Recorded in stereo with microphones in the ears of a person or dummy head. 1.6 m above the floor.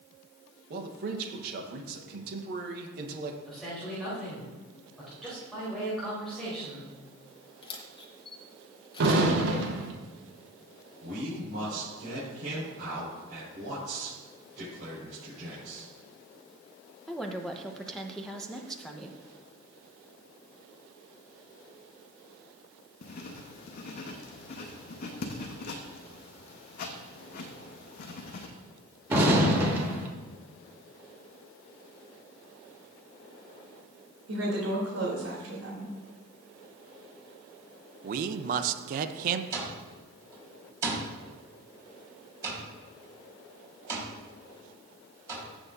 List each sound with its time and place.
0.7 s a man speaking: 50° right (ahead or behind), 1.1 m
3.5 s a man speaking: 10° right (ahead or behind), 3.5 m
7.6 s a camera shutter: 40° left (ahead or behind), 1.0 m
9.0 s an explosion: 50° right (ahead or behind), 1.0 m
11.0 s a man speaking: 50° right (ahead or behind), 5 m
17.1 s a woman speaking: 10° left (ahead or behind), 0.9 m
23.0 s writing: 45° left (ahead or behind), 1.1 m
29.1 s an explosion: 5° right (ahead or behind), 1.7 m
34.3 s a woman speaking: 85° right, 3 m
38.0 s a man speaking: 45° right (ahead or behind), 0.6 m
39.5 s an alarm clock: 15° right (ahead or behind), 3.5 m